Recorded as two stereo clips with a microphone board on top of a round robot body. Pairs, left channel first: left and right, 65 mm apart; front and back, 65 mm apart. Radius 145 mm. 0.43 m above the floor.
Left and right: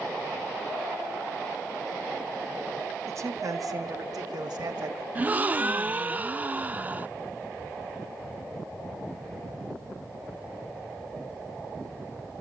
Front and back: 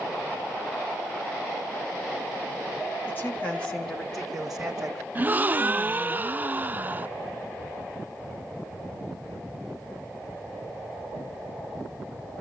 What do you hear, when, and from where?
3.1 s a woman speaking: 55° right, 2.5 m; by 5.0 s 100° right, 3 m
5.2 s a gasp: 140° right, 0.6 m